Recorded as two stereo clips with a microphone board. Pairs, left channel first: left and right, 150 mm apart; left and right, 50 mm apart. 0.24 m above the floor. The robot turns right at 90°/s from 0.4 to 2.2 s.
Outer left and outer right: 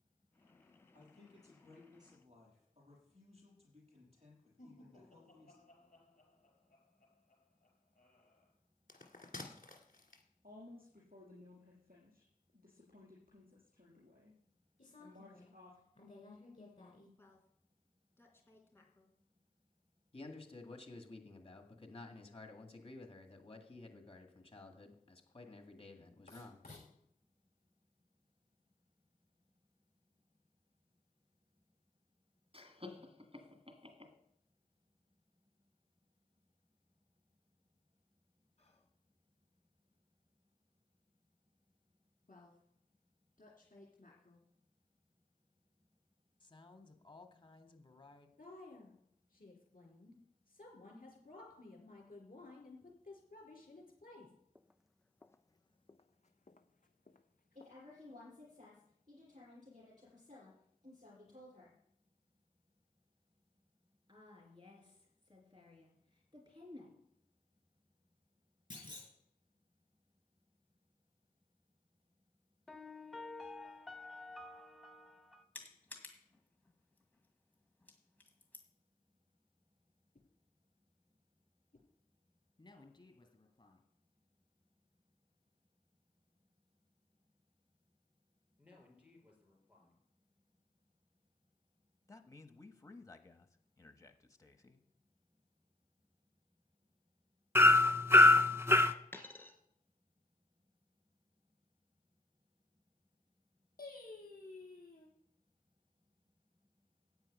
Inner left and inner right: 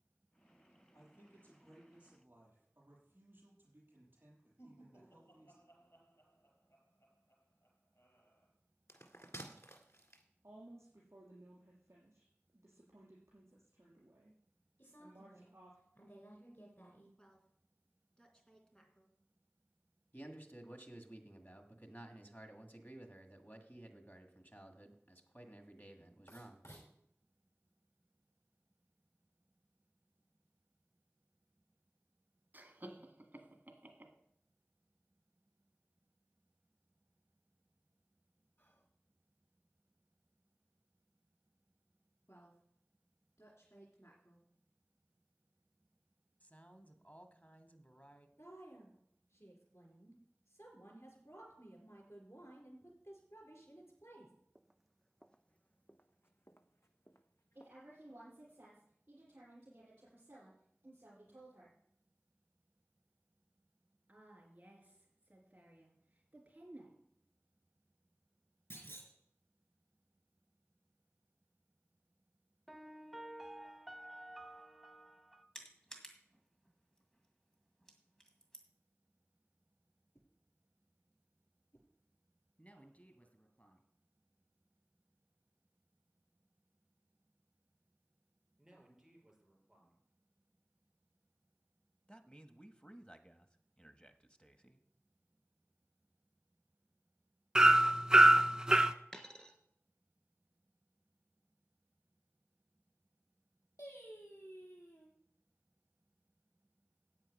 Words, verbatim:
I think it's a greatness of life, a refusal to be content with even the healthiest. Almost before the milk had finished, the disappointed princess turned away. He saw and marched off, and they let her give that well, Dutch baked mackerel. He understood what she was weeping about, but could not in his heart at once agree with her that what he had regarded from childhood as quite an everyday event was wrong. Well, Dutch baked mackerel. Sounds of all kinds of variety. There, she exclaimed. Someone has robbed me of my good wine and put this rubbish in its place. If ever he won success, he determined to give it to Priscilla, and so he told her. Ah, yes, said Faria, the penman. No, indeed, was the reply. No, indeed, was the reply. That means we freeze, I guess, interjected Stacy.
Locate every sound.
0.9 s a man speaking: 110° left, 6 m; by 5.6 s 135° right, 6 m
4.6 s laughter: 75° left (ahead or behind), 5.5 m
8.9 s a bell: 70° left (ahead or behind), 1.9 m
10.4 s a woman speaking: 75° right (ahead or behind), 7.5 m
14.8 s a woman speaking: 60° left (ahead or behind), 2.5 m
17.2 s a woman speaking: 15° left (ahead or behind), 3 m
20.1 s a man speaking: 40° left (ahead or behind), 1.8 m
26.3 s writing: 90° left, 5.5 m
32.5 s laughter: 40° right (ahead or behind), 1.9 m
38.6 s whispering: 45° left (ahead or behind), 2.5 m
42.3 s a woman speaking: 70° left (ahead or behind), 2.5 m
46.4 s a woman speaking: 35° left (ahead or behind), 1.3 m
48.4 s a woman speaking: 75° left (ahead or behind), 4.5 m
54.5 s footsteps: 10° right (ahead or behind), 0.8 m; by 58.3 s 80° left, 1.7 m
57.5 s a woman speaking: 50° right (ahead or behind), 6.5 m
64.1 s a woman speaking: 30° right (ahead or behind), 4.5 m
68.7 s a clunk: 60° left (ahead or behind), 3.5 m
72.7 s a piano: centre (ahead or behind), 0.7 m
75.5 s crushing: 10° left (ahead or behind), 2 m
80.2 s a whoosh: 60° left (ahead or behind), 4.5 m
82.6 s a woman speaking: 30° left (ahead or behind), 2 m
88.6 s a woman speaking: 10° right (ahead or behind), 4 m
92.1 s a man speaking: 20° left (ahead or behind), 1.0 m
97.5 s hammering: 15° right (ahead or behind), 0.6 m
99.1 s a dropped coin: 15° left (ahead or behind), 1.7 m
103.8 s singing: 80° left, 4 m